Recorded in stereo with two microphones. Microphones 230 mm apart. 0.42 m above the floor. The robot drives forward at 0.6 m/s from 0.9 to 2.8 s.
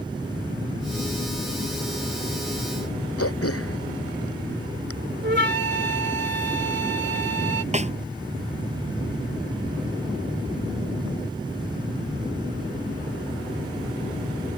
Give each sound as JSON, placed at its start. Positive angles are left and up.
{"t": 3.2, "sound": "throat clearing", "side_deg": 80}
{"t": 5.2, "sound": "a flute", "side_deg": -50}
{"t": 7.7, "sound": "a snare drum", "side_deg": -30}